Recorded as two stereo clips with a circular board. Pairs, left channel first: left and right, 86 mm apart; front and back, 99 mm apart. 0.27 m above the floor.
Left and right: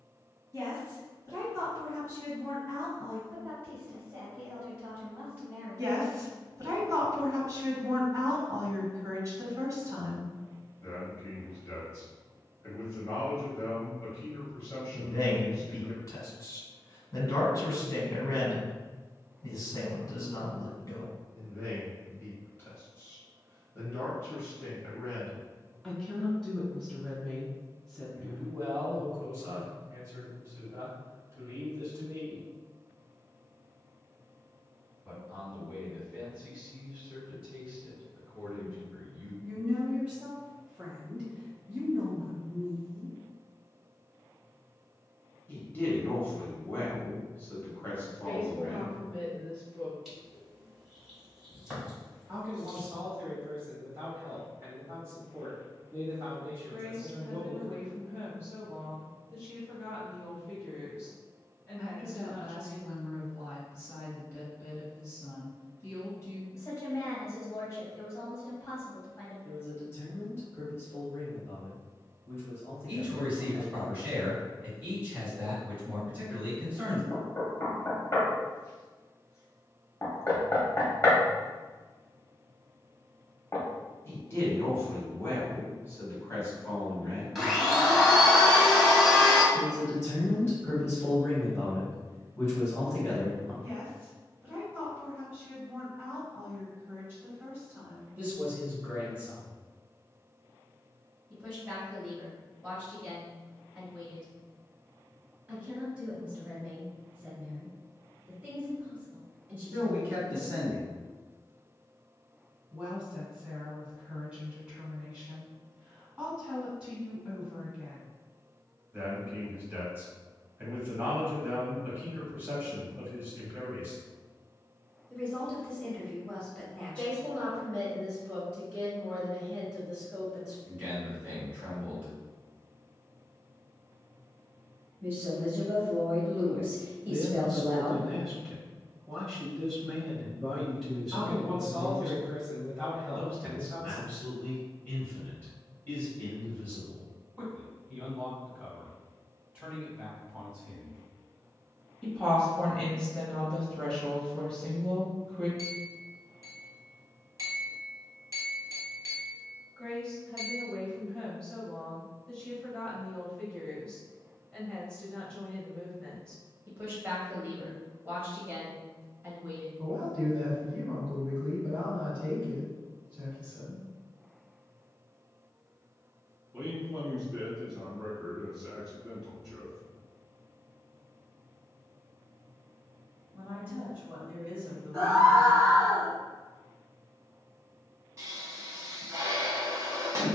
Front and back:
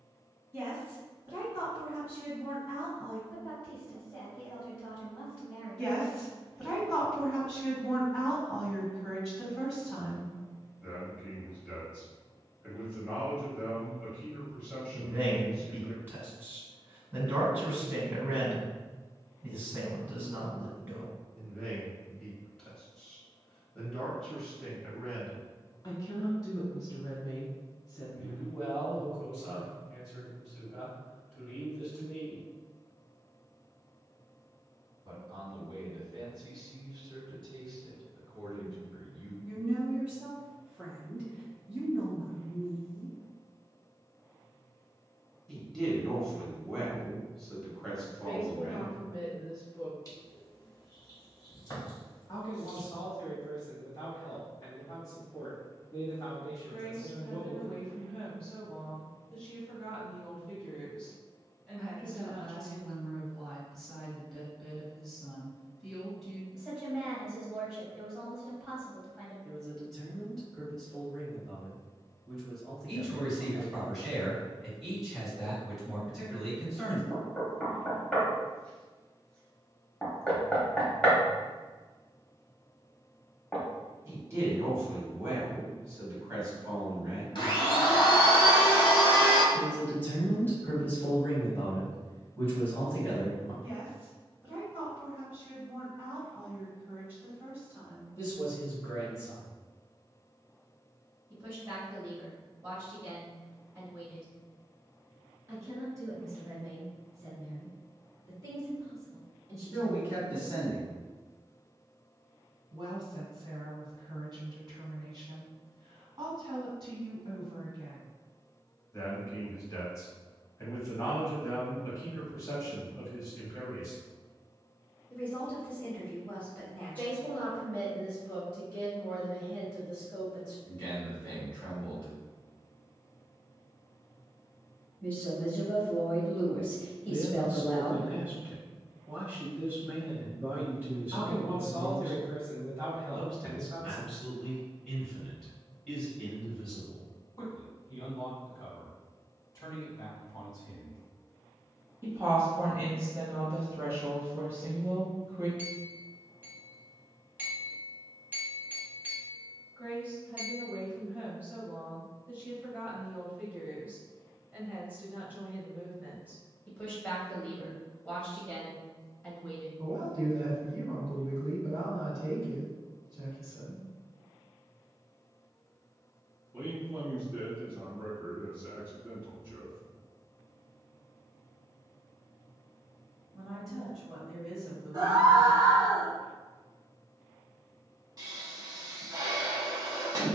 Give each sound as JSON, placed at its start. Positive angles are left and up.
{"t": 0.5, "sound": "a woman speaking", "azimuth_deg": 130, "distance_m": 1.8}
{"t": 3.3, "sound": "a woman speaking", "azimuth_deg": -45, "distance_m": 1.1}
{"t": 5.8, "sound": "a woman speaking", "azimuth_deg": -85, "distance_m": 1.8}
{"t": 10.8, "sound": "a man speaking", "azimuth_deg": 110, "distance_m": 1.0}
{"t": 14.9, "sound": "a man speaking", "azimuth_deg": 120, "distance_m": 1.7}
{"t": 21.4, "sound": "a man speaking", "azimuth_deg": 75, "distance_m": 1.3}
{"t": 25.8, "sound": "a woman speaking", "azimuth_deg": 10, "distance_m": 1.2}
{"t": 28.1, "sound": "a man speaking", "azimuth_deg": -85, "distance_m": 1.8}
{"t": 35.0, "sound": "a man speaking", "azimuth_deg": -170, "distance_m": 1.9}
{"t": 39.4, "sound": "a woman speaking", "azimuth_deg": -125, "distance_m": 0.9}
{"t": 45.5, "sound": "a man speaking", "azimuth_deg": 80, "distance_m": 0.9}
{"t": 48.1, "sound": "a woman speaking", "azimuth_deg": 20, "distance_m": 1.2}
{"t": 50.0, "sound": "crushing", "azimuth_deg": -5, "distance_m": 1.3}
{"t": 52.3, "sound": "a man speaking", "azimuth_deg": -45, "distance_m": 1.2}
{"t": 56.7, "sound": "a woman speaking", "azimuth_deg": 65, "distance_m": 1.6}
{"t": 61.8, "sound": "a woman speaking", "azimuth_deg": 85, "distance_m": 1.5}
{"t": 66.5, "sound": "a woman speaking", "azimuth_deg": 100, "distance_m": 1.3}
{"t": 69.4, "sound": "a man speaking", "azimuth_deg": 80, "distance_m": 1.2}
{"t": 72.9, "sound": "a man speaking", "azimuth_deg": -100, "distance_m": 1.6}
{"t": 77.1, "sound": "knocking", "azimuth_deg": 75, "distance_m": 0.8}
{"t": 84.0, "sound": "a man speaking", "azimuth_deg": 135, "distance_m": 1.4}
{"t": 87.3, "sound": "a blender", "azimuth_deg": 0, "distance_m": 1.0}
{"t": 89.5, "sound": "a man speaking", "azimuth_deg": 50, "distance_m": 1.5}
{"t": 93.6, "sound": "a woman speaking", "azimuth_deg": -130, "distance_m": 1.4}
{"t": 98.2, "sound": "a man speaking", "azimuth_deg": -35, "distance_m": 1.4}
{"t": 101.3, "sound": "a woman speaking", "azimuth_deg": -155, "distance_m": 1.3}
{"t": 105.5, "sound": "a woman speaking", "azimuth_deg": -150, "distance_m": 1.9}
{"t": 109.7, "sound": "a man speaking", "azimuth_deg": -130, "distance_m": 1.8}
{"t": 112.7, "sound": "a woman speaking", "azimuth_deg": -165, "distance_m": 1.9}
{"t": 118.9, "sound": "a man speaking", "azimuth_deg": -35, "distance_m": 1.2}
{"t": 125.1, "sound": "a woman speaking", "azimuth_deg": 35, "distance_m": 1.0}
{"t": 127.0, "sound": "a woman speaking", "azimuth_deg": 40, "distance_m": 1.5}
{"t": 130.7, "sound": "a man speaking", "azimuth_deg": -40, "distance_m": 1.2}
{"t": 135.0, "sound": "a woman speaking", "azimuth_deg": -55, "distance_m": 1.1}
{"t": 137.1, "sound": "a man speaking", "azimuth_deg": 180, "distance_m": 1.0}
{"t": 141.1, "sound": "a man speaking", "azimuth_deg": -165, "distance_m": 1.1}
{"t": 143.1, "sound": "a man speaking", "azimuth_deg": 75, "distance_m": 1.0}
{"t": 147.4, "sound": "a man speaking", "azimuth_deg": -20, "distance_m": 1.3}
{"t": 152.0, "sound": "a woman speaking", "azimuth_deg": 155, "distance_m": 1.0}
{"t": 155.6, "sound": "a clink", "azimuth_deg": -115, "distance_m": 1.0}
{"t": 159.8, "sound": "a woman speaking", "azimuth_deg": 150, "distance_m": 0.9}
{"t": 166.7, "sound": "a woman speaking", "azimuth_deg": -60, "distance_m": 1.0}
{"t": 169.8, "sound": "a man speaking", "azimuth_deg": -165, "distance_m": 1.9}
{"t": 176.5, "sound": "a man speaking", "azimuth_deg": -170, "distance_m": 1.0}
{"t": 183.3, "sound": "a woman speaking", "azimuth_deg": -90, "distance_m": 1.2}
{"t": 184.9, "sound": "a scream", "azimuth_deg": 165, "distance_m": 1.2}
{"t": 188.2, "sound": "a pop", "azimuth_deg": -135, "distance_m": 0.6}